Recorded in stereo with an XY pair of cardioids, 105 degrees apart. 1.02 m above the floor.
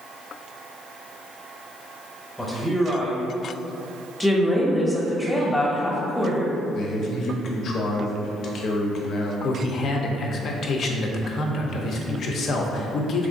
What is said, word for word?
But here I... Jim Lane lives up the trail about half a quarter. They have even contrived to carry a canal. Oh, he had an expectation that the conduct of his future self would give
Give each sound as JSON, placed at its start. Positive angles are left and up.
{"t": 2.4, "sound": "a man speaking", "azimuth_deg": 5, "distance_m": 0.8}
{"t": 4.2, "sound": "a woman speaking", "azimuth_deg": 5, "distance_m": 0.8}
{"t": 6.7, "sound": "a man speaking", "azimuth_deg": 55, "distance_m": 0.6}
{"t": 9.4, "sound": "a man speaking", "azimuth_deg": 55, "distance_m": 0.5}